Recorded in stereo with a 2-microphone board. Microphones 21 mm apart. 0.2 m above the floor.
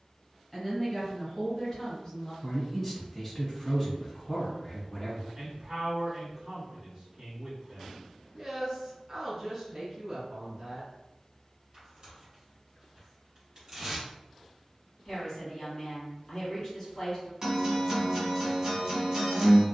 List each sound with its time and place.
0.5 s a woman speaking: 5° right (ahead or behind), 1.2 m; by 2.3 s 35° left (ahead or behind), 1.4 m
2.4 s a man speaking: 10° left (ahead or behind), 1.2 m
5.3 s a man speaking: 20° right (ahead or behind), 1.4 m
8.3 s a woman speaking: 35° right (ahead or behind), 1.7 m
11.7 s tearing paper: 30° right (ahead or behind), 1.5 m
15.1 s a woman speaking: 30° left (ahead or behind), 1.3 m
17.4 s a guitar: 20° right (ahead or behind), 1.3 m